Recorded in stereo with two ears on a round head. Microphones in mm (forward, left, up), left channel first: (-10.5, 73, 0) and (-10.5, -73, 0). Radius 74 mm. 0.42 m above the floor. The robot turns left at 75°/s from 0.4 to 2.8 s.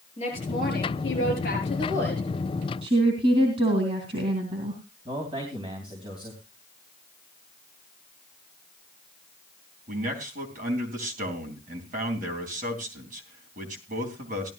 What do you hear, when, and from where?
0.2 s a woman speaking: 140° left, 7.5 m; by 2.2 s straight ahead, 7.5 m
2.8 s a woman speaking: 40° right (ahead or behind), 3.5 m
5.0 s a man speaking: 30° right (ahead or behind), 3.5 m
9.9 s a man speaking: 55° right (ahead or behind), 3.5 m